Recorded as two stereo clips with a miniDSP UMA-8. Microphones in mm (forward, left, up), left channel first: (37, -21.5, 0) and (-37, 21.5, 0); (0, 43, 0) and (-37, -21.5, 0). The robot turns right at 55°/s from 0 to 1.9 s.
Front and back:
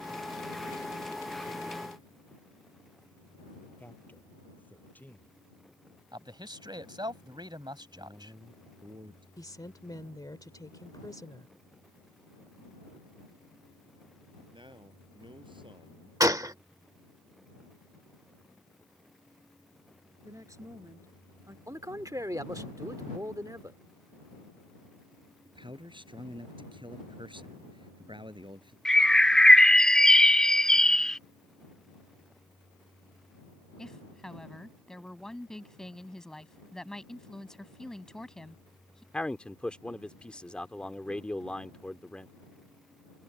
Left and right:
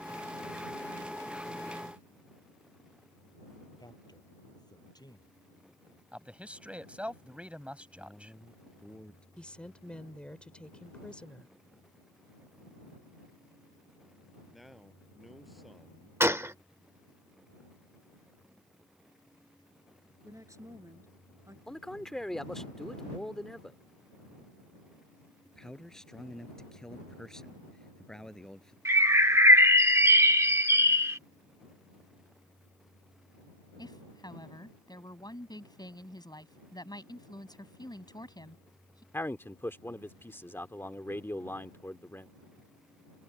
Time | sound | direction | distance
3.8 | a man speaking | 40° left | ?
6.1 | a man speaking | 170° left | ?
7.9 | a man speaking | 135° left | ?
9.4 | a woman speaking | 10° right | ?
14.5 | a man speaking | 150° left | ?
16.2 | a gunshot | 170° right | ?
20.2 | a woman speaking | 160° right | ?
21.7 | a man speaking | 140° left | ?
25.4 | a man speaking | 140° left | ?
28.9 | a bird | 105° right | ?
33.8 | a woman speaking | 55° left | ?
39.1 | a man speaking | 40° left | ?